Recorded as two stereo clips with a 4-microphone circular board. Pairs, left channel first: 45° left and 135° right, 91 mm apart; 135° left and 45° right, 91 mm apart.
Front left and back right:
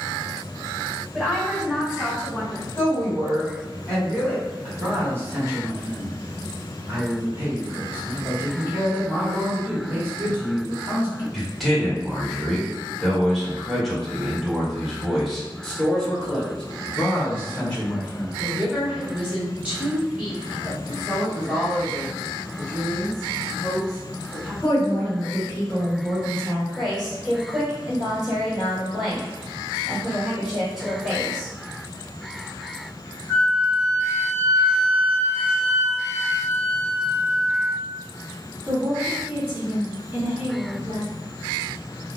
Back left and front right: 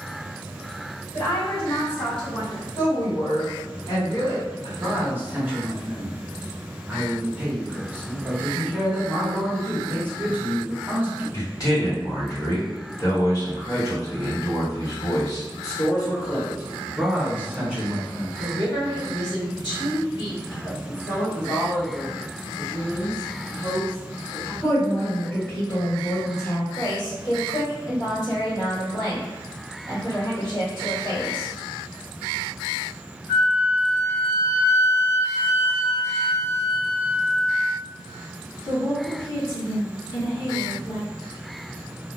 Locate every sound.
1.1 s a woman speaking: 145° left, 2.0 m
2.8 s a woman speaking: 120° left, 1.8 m
4.8 s a man speaking: 95° right, 1.1 m
11.3 s a man speaking: 130° left, 1.2 m
15.6 s a man speaking: 125° left, 1.0 m
17.0 s a man speaking: 10° left, 0.8 m
18.4 s a woman speaking: 150° left, 1.9 m
20.8 s a woman speaking: 125° left, 2.0 m
24.6 s a woman speaking: 120° left, 1.6 m
26.7 s a woman speaking: 140° left, 2.0 m
33.3 s a flute: 90° left, 1.9 m
38.6 s a woman speaking: 155° left, 1.7 m